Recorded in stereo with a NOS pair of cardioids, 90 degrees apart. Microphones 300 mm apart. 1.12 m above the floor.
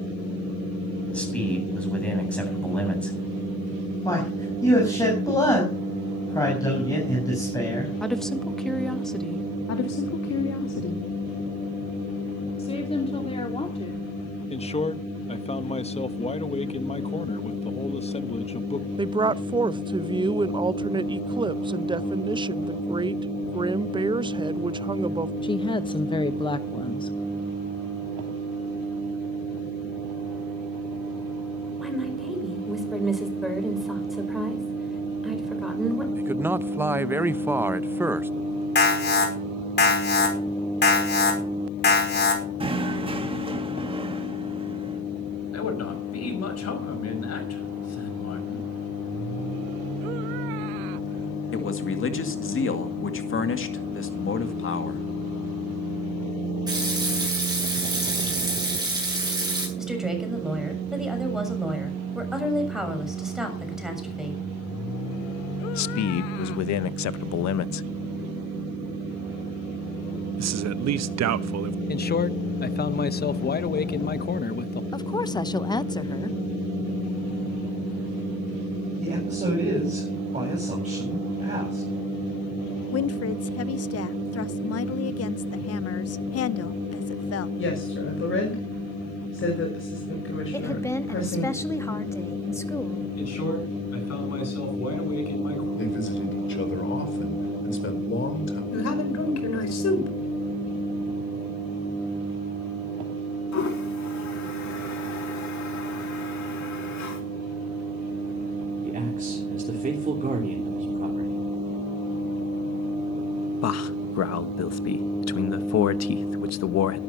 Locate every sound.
1.1 s a man speaking: 5° left, 8 m
4.0 s a man speaking: 10° left, 6 m
8.0 s a woman speaking: straight ahead, 1.9 m
9.7 s a woman speaking: 60° left, 2 m
12.6 s a woman speaking: 20° left, 2.5 m
14.5 s a man speaking: 20° left, 1.3 m
19.0 s a woman speaking: 15° right, 0.6 m
25.4 s a woman speaking: 15° left, 0.7 m
31.8 s a woman speaking: straight ahead, 5.5 m
36.1 s a man speaking: 10° right, 0.7 m
38.8 s an alarm: 35° left, 5.5 m
42.6 s knocking: 20° right, 1.8 m
45.5 s a man speaking: 55° left, 5.5 m
51.5 s a man speaking: 45° left, 2 m
56.7 s a running tap: 15° right, 9 m
59.8 s a woman speaking: straight ahead, 6.5 m
65.7 s a man speaking: 70° left, 0.7 m
70.4 s a man speaking: 60° right, 1.0 m
71.9 s a man speaking: 30° left, 0.9 m
74.9 s a woman speaking: 15° left, 0.7 m
79.0 s a man speaking: 25° right, 8.5 m
82.9 s a woman speaking: 55° left, 0.8 m
87.6 s a woman speaking: 45° left, 5.5 m
90.5 s a woman speaking: 10° left, 2 m
93.2 s a man speaking: 55° left, 9.5 m
95.8 s a man speaking: 40° left, 5 m
98.7 s a man speaking: 60° left, 5 m
103.5 s a toilet flushing: 70° left, 3 m
108.8 s a man speaking: 25° right, 3 m
113.6 s a man speaking: 60° left, 1.0 m